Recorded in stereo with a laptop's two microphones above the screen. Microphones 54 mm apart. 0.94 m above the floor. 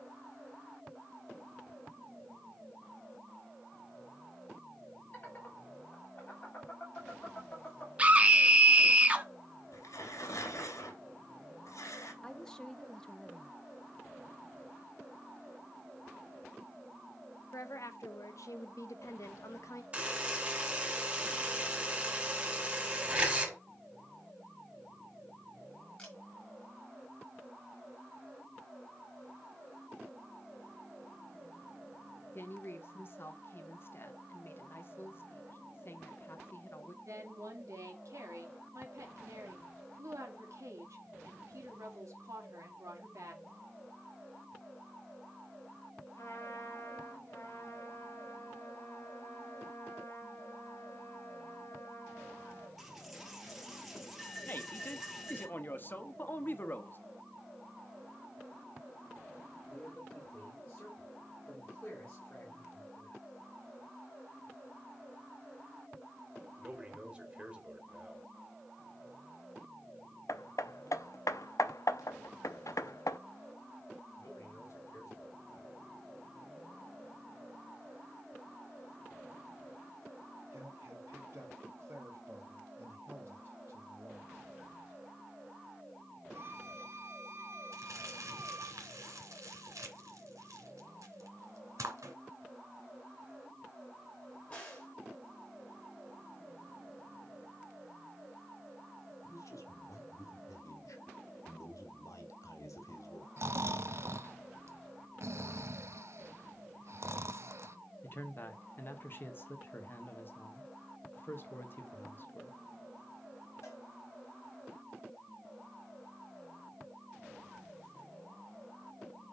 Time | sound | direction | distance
5.1 | laughter | 30° left (ahead or behind) | 3 m
8.0 | a scream | 25° right (ahead or behind) | 1.5 m
9.7 | tearing paper | 70° left (ahead or behind) | 2 m
12.2 | a woman speaking | 10° left (ahead or behind) | 0.9 m
17.5 | a woman speaking | 70° left (ahead or behind) | 1.1 m
19.9 | a buzzer | 25° right (ahead or behind) | 3.5 m
26.0 | a camera shutter | 20° left (ahead or behind) | 4 m
32.3 | a woman speaking | 45° left (ahead or behind) | 1.1 m
37.0 | a woman speaking | 70° right (ahead or behind) | 2.5 m
46.2 | a trumpet | 55° left (ahead or behind) | 3 m
52.8 | a dropped coin | 5° right (ahead or behind) | 1.6 m
54.5 | a man speaking | 40° left (ahead or behind) | 1.2 m
59.7 | a man speaking | 20° left (ahead or behind) | 3 m
66.6 | a man speaking | 25° right (ahead or behind) | 3 m
70.3 | hammering | 80° left | 0.6 m
74.2 | a man speaking | 65° left (ahead or behind) | 4 m
80.5 | a man speaking | 60° right (ahead or behind) | 2.5 m
86.3 | a violin | 50° right (ahead or behind) | 0.7 m
87.7 | crumpling | 75° right (ahead or behind) | 2.5 m
94.5 | a crack | 25° left (ahead or behind) | 4 m
99.2 | a man speaking | 85° left | 2 m
103.4 | snoring | 55° right (ahead or behind) | 0.6 m
108.0 | a man speaking | 40° left (ahead or behind) | 1.2 m
113.6 | a cowbell | 60° left (ahead or behind) | 4 m